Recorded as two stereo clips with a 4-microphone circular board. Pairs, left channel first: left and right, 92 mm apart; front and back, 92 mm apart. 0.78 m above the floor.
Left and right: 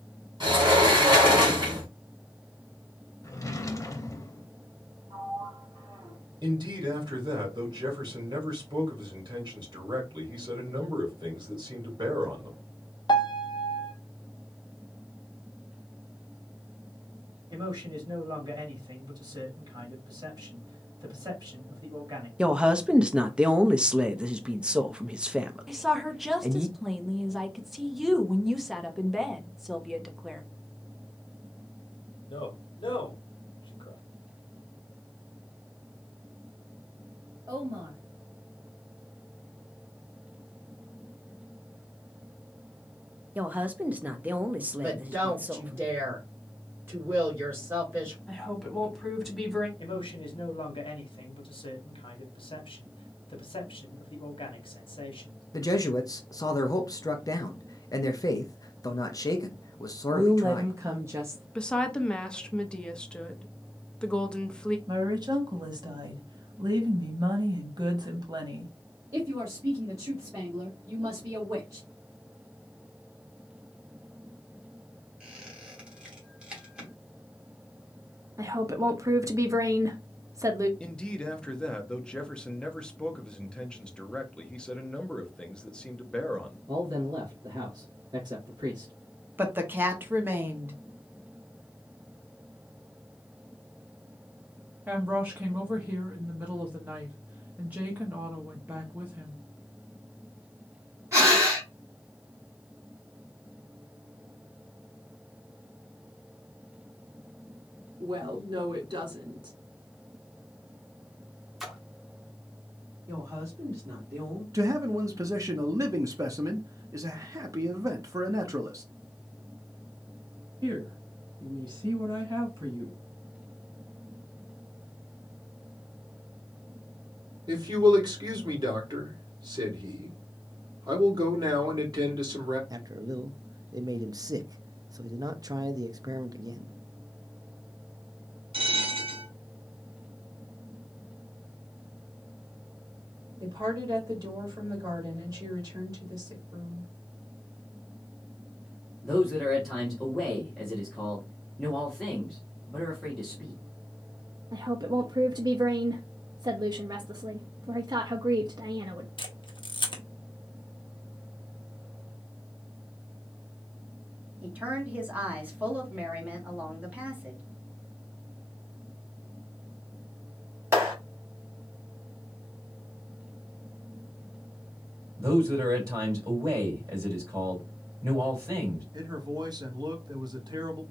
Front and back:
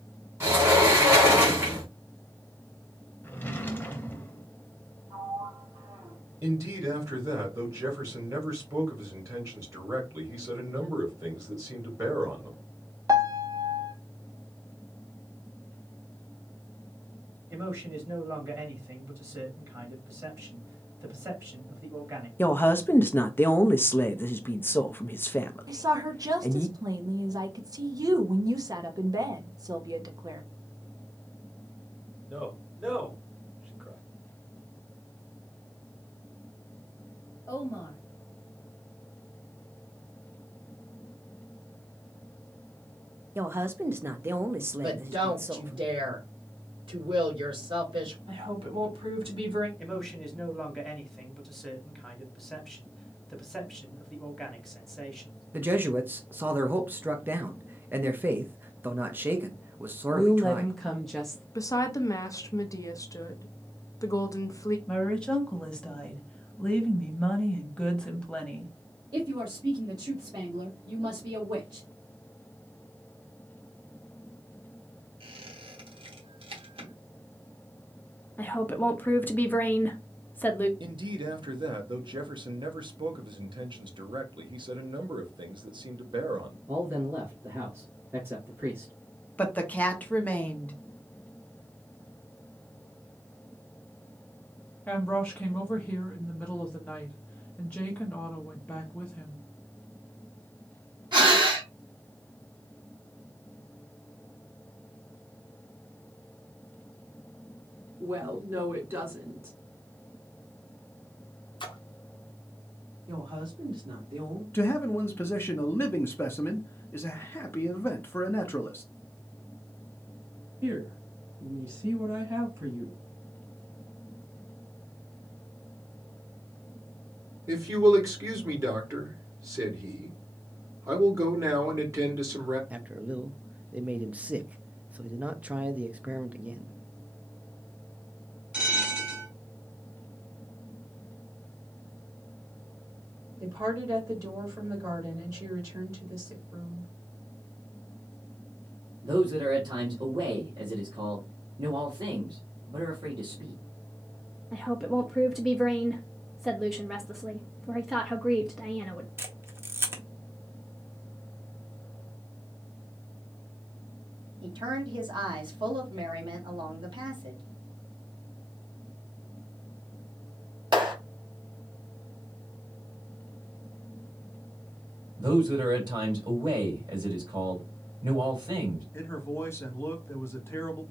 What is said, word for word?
Indeed, after that, though Jefferson never spoke of his intentions directly, he said a number of things that seemed to bear on them. Emotion is no longer anything but a certain kind of perception, the perception of the organic. Your husband is not the only slave that has been sold from his family. I saw her just and as plainly as I could see you when you sat up in bed, Sylvia declared. No, no, she cried. Omar. Your husband is not the only slave that has been sold. But don't you dare to will your selfish... I hope it won't prove to be very... Emotion is no longer anything but a certain kind of perception, the perception of the organic sensation. The Jesuits saw their hopes struck down, and their faith, though not shaken, was sorely tried. Let him come just... Beside the mast Medea stood, the golden fleet... My rich uncle has died, leaving me money and goods in plenty. If you are speaking the truth, Spangler, you must be a witch. I hope it won't prove to be vain, said Luke. Indeed, after that, though Jefferson never spoke of his intentions directly, he said a number of things that seemed to bear on them. All then left the house, except the priest. But the cat remained. Ambrosch came over here in the middle of the night, and Jake and Otto went back with him. Well, no, it doesn't. Your husband is not the only... To have in one's possession a living specimen is a happy event for a naturalist. Here, you may see what I have for you. If you will excuse me, doctor, said he, I will go now and attend to some rep... After a little, it made him sick, so he did not try the experiment again. They parted at the door from the garden, and she returned to the sick room. Those that are at times away, as it is called, know all things, but are afraid to speak. I hope it won't prove to be vain, said Lucian restlessly, for he thought how grieved Diana would... He turned his eyes full of merriment along the passage. Those that are at times away, as it is called, know all things. In her voice and look there was a terrible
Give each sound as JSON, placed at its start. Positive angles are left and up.
{"t": 0.4, "sound": "a sliding door", "azimuth_deg": -125, "distance_m": 2.0}
{"t": 3.2, "sound": "a drawer", "azimuth_deg": 55, "distance_m": 0.7}
{"t": 5.1, "sound": "a sliding door", "azimuth_deg": -130, "distance_m": 2.5}
{"t": 6.4, "sound": "a man speaking", "azimuth_deg": -130, "distance_m": 2.0}
{"t": 13.1, "sound": "a piano", "azimuth_deg": 125, "distance_m": 0.5}
{"t": 17.5, "sound": "a man speaking", "azimuth_deg": -125, "distance_m": 2.0}
{"t": 22.4, "sound": "a woman speaking", "azimuth_deg": -25, "distance_m": 0.5}
{"t": 25.7, "sound": "a woman speaking", "azimuth_deg": -175, "distance_m": 0.8}
{"t": 32.3, "sound": "a man speaking", "azimuth_deg": 100, "distance_m": 1.3}
{"t": 37.5, "sound": "a woman speaking", "azimuth_deg": -45, "distance_m": 1.3}
{"t": 43.4, "sound": "a woman speaking", "azimuth_deg": -145, "distance_m": 0.6}
{"t": 44.8, "sound": "a woman speaking", "azimuth_deg": -155, "distance_m": 2.5}
{"t": 48.3, "sound": "a woman speaking", "azimuth_deg": 180, "distance_m": 2.0}
{"t": 49.8, "sound": "a man speaking", "azimuth_deg": 85, "distance_m": 1.4}
{"t": 55.5, "sound": "a man speaking", "azimuth_deg": 120, "distance_m": 0.7}
{"t": 60.1, "sound": "a woman speaking", "azimuth_deg": -85, "distance_m": 0.6}
{"t": 61.5, "sound": "a woman speaking", "azimuth_deg": 15, "distance_m": 0.6}
{"t": 64.9, "sound": "a woman speaking", "azimuth_deg": -80, "distance_m": 1.2}
{"t": 69.1, "sound": "a woman speaking", "azimuth_deg": -140, "distance_m": 1.6}
{"t": 75.2, "sound": "a squeak", "azimuth_deg": -170, "distance_m": 1.7}
{"t": 78.4, "sound": "a woman speaking", "azimuth_deg": -60, "distance_m": 0.7}
{"t": 80.8, "sound": "a man speaking", "azimuth_deg": 170, "distance_m": 0.8}
{"t": 86.7, "sound": "a man speaking", "azimuth_deg": -120, "distance_m": 2.5}
{"t": 89.4, "sound": "a woman speaking", "azimuth_deg": -55, "distance_m": 0.8}
{"t": 94.9, "sound": "a woman speaking", "azimuth_deg": -55, "distance_m": 0.9}
{"t": 101.1, "sound": "breathing", "azimuth_deg": -145, "distance_m": 2.5}
{"t": 108.0, "sound": "a woman speaking", "azimuth_deg": -120, "distance_m": 2.5}
{"t": 111.6, "sound": "a splash", "azimuth_deg": -5, "distance_m": 0.9}
{"t": 113.1, "sound": "a woman speaking", "azimuth_deg": -145, "distance_m": 1.9}
{"t": 114.5, "sound": "a man speaking", "azimuth_deg": -55, "distance_m": 0.6}
{"t": 120.6, "sound": "a woman speaking", "azimuth_deg": -125, "distance_m": 3.0}
{"t": 127.5, "sound": "a man speaking", "azimuth_deg": -130, "distance_m": 1.7}
{"t": 132.7, "sound": "a man speaking", "azimuth_deg": -115, "distance_m": 0.5}
{"t": 138.5, "sound": "a bell", "azimuth_deg": -110, "distance_m": 1.6}
{"t": 143.4, "sound": "a woman speaking", "azimuth_deg": -135, "distance_m": 2.5}
{"t": 149.0, "sound": "a man speaking", "azimuth_deg": 180, "distance_m": 1.4}
{"t": 154.5, "sound": "a woman speaking", "azimuth_deg": -95, "distance_m": 0.6}
{"t": 159.2, "sound": "a camera shutter", "azimuth_deg": 115, "distance_m": 0.9}
{"t": 164.4, "sound": "a woman speaking", "azimuth_deg": -160, "distance_m": 1.7}
{"t": 170.7, "sound": "a clap", "azimuth_deg": -150, "distance_m": 2.0}
{"t": 175.2, "sound": "a man speaking", "azimuth_deg": -140, "distance_m": 3.0}
{"t": 178.9, "sound": "a man speaking", "azimuth_deg": -60, "distance_m": 1.1}